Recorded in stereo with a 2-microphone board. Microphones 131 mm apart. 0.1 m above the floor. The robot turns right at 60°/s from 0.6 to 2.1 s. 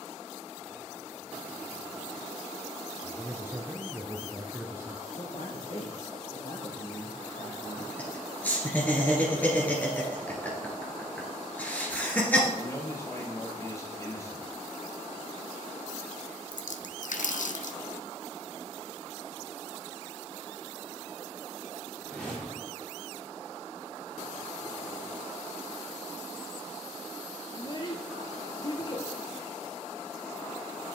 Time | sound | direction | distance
3.0 | a man speaking | 20° right (ahead or behind) | 1.2 m
5.2 | a man speaking | 65° left (ahead or behind) | 5 m
8.0 | laughter | 15° left (ahead or behind) | 1.7 m
12.5 | a man speaking | 25° left (ahead or behind) | 2.5 m
16.5 | a splash | 80° left | 0.8 m
22.0 | a whoosh | 10° left (ahead or behind) | 4.5 m
27.5 | a child speaking | 35° left (ahead or behind) | 1.2 m